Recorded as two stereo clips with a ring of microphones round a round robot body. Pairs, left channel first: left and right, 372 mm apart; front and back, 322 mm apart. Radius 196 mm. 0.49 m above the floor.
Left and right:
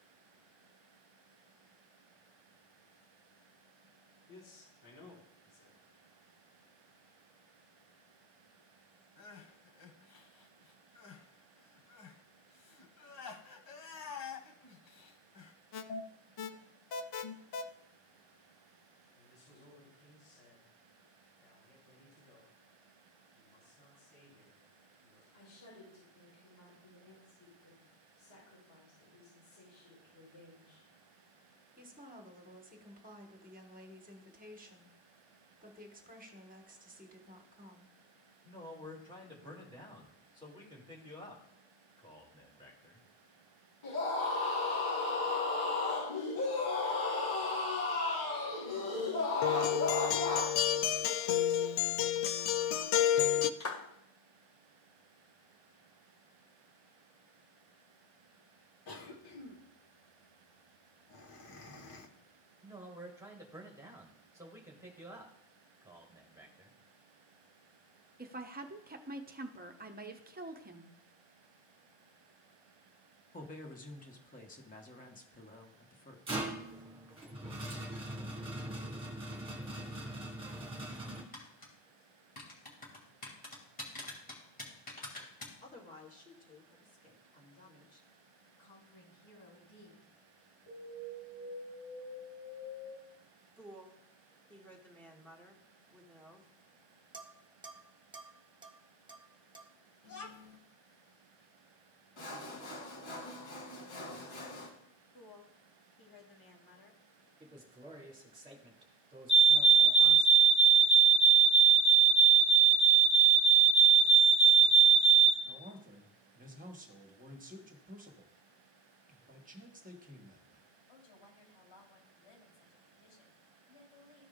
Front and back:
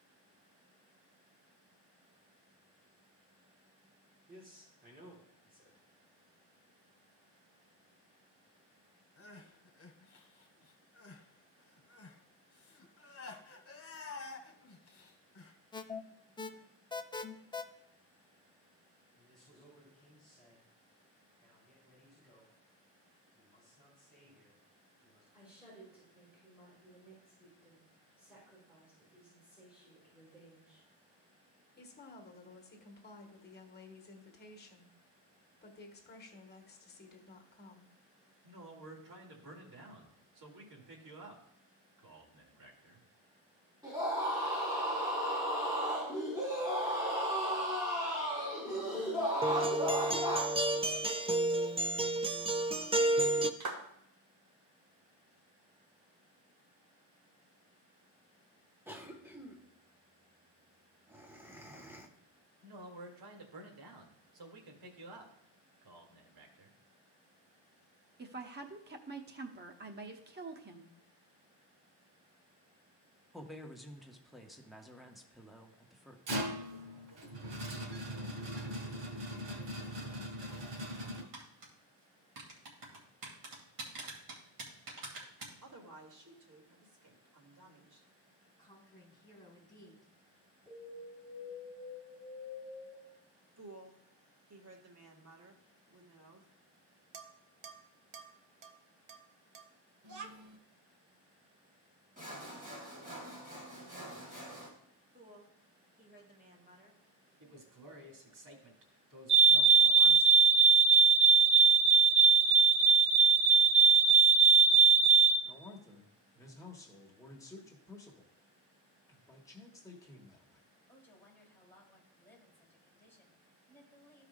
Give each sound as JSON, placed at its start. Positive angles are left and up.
{"t": 4.3, "sound": "a man speaking", "azimuth_deg": 115, "distance_m": 2.0}
{"t": 9.2, "sound": "crying", "azimuth_deg": 50, "distance_m": 1.5}
{"t": 15.7, "sound": "an alarm", "azimuth_deg": 75, "distance_m": 0.7}
{"t": 19.2, "sound": "a man speaking", "azimuth_deg": 90, "distance_m": 4.0}
{"t": 25.3, "sound": "a woman speaking", "azimuth_deg": 95, "distance_m": 5.0}
{"t": 31.8, "sound": "a woman speaking", "azimuth_deg": -35, "distance_m": 1.4}
{"t": 38.4, "sound": "a man speaking", "azimuth_deg": 170, "distance_m": 2.5}
{"t": 43.8, "sound": "a scream", "azimuth_deg": 100, "distance_m": 4.0}
{"t": 49.4, "sound": "a guitar", "azimuth_deg": 105, "distance_m": 0.6}
{"t": 53.6, "sound": "a clap", "azimuth_deg": 145, "distance_m": 1.6}
{"t": 58.9, "sound": "a cough", "azimuth_deg": 95, "distance_m": 1.7}
{"t": 62.6, "sound": "a man speaking", "azimuth_deg": -175, "distance_m": 1.8}
{"t": 68.2, "sound": "a woman speaking", "azimuth_deg": -140, "distance_m": 0.9}
{"t": 73.3, "sound": "a woman speaking", "azimuth_deg": 90, "distance_m": 1.3}
{"t": 76.3, "sound": "a rattle", "azimuth_deg": -165, "distance_m": 2.0}
{"t": 81.3, "sound": "tapping", "azimuth_deg": 160, "distance_m": 2.5}
{"t": 85.6, "sound": "a woman speaking", "azimuth_deg": 160, "distance_m": 2.5}
{"t": 88.5, "sound": "a woman speaking", "azimuth_deg": 80, "distance_m": 4.0}
{"t": 90.7, "sound": "an alarm", "azimuth_deg": 80, "distance_m": 5.0}
{"t": 93.6, "sound": "a woman speaking", "azimuth_deg": 175, "distance_m": 1.7}
{"t": 97.1, "sound": "dishes clattering", "azimuth_deg": -170, "distance_m": 0.9}
{"t": 100.0, "sound": "a child speaking", "azimuth_deg": 145, "distance_m": 1.6}
{"t": 102.2, "sound": "sawing", "azimuth_deg": 115, "distance_m": 2.5}
{"t": 105.1, "sound": "a woman speaking", "azimuth_deg": 115, "distance_m": 2.5}
{"t": 107.4, "sound": "a man speaking", "azimuth_deg": -165, "distance_m": 2.5}
{"t": 109.3, "sound": "a fire alarm", "azimuth_deg": 160, "distance_m": 4.0}
{"t": 115.5, "sound": "a man speaking", "azimuth_deg": -65, "distance_m": 1.3}
{"t": 120.9, "sound": "a woman speaking", "azimuth_deg": 85, "distance_m": 3.5}